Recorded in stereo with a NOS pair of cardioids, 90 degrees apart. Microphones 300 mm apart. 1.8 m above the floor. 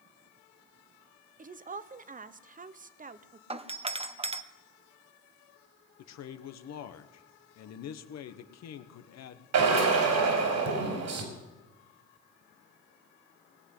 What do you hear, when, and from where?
1.4 s a woman speaking: 30° right, 0.9 m
3.5 s a doorbell: 20° right, 1.0 m
6.0 s a man speaking: 65° left, 1.2 m
9.5 s a drill: 65° right, 4.5 m